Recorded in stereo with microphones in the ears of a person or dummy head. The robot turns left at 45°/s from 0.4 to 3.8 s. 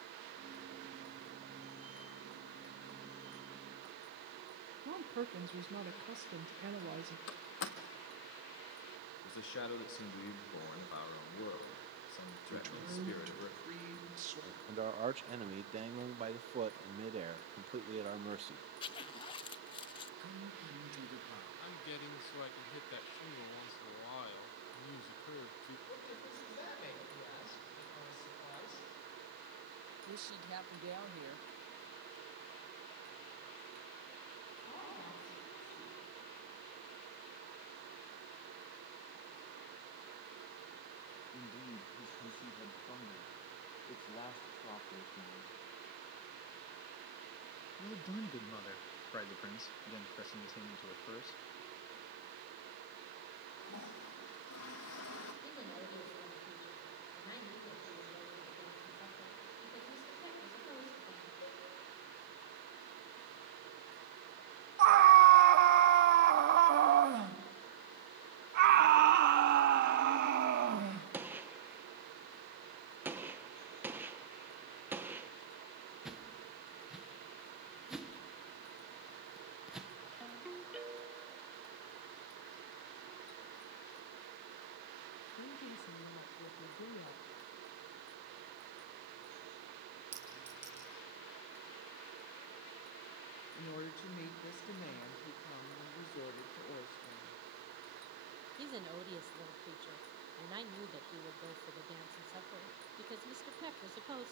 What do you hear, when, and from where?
4.8 s a woman speaking: 60° right (ahead or behind), 1.2 m
7.3 s a door slam: 60° left (ahead or behind), 1.9 m
9.2 s a man speaking: 65° left (ahead or behind), 1.6 m
12.5 s a man speaking: 50° right (ahead or behind), 4.5 m
14.7 s a man speaking: 40° right (ahead or behind), 0.7 m
18.8 s a zipper: 25° left (ahead or behind), 0.9 m
20.2 s a man speaking: 70° right (ahead or behind), 1.8 m
21.6 s a man speaking: 65° left (ahead or behind), 0.8 m
25.9 s a woman speaking: 40° left (ahead or behind), 6.5 m
30.1 s a woman speaking: 75° right (ahead or behind), 1.0 m
34.6 s a woman speaking: 40° left (ahead or behind), 8.5 m
41.3 s a man speaking: 25° left (ahead or behind), 1.4 m
47.8 s a man speaking: 15° left (ahead or behind), 0.6 m
53.6 s a toilet flushing: 75° left (ahead or behind), 2 m
55.4 s a woman speaking: 15° left (ahead or behind), 9 m
61.4 s a cowbell: 60° left (ahead or behind), 4 m
64.8 s a scream: 50° right (ahead or behind), 1.0 m
71.1 s a gunshot: 15° right (ahead or behind), 1.3 m
76.0 s a whoosh: 5° right (ahead or behind), 1.5 m
80.2 s a ringtone: 5° right (ahead or behind), 2 m
85.4 s a woman speaking: 65° left (ahead or behind), 1.3 m
90.1 s a clink: 5° right (ahead or behind), 1.7 m
93.5 s a woman speaking: 45° left (ahead or behind), 1.1 m
98.6 s a woman speaking: 25° right (ahead or behind), 0.8 m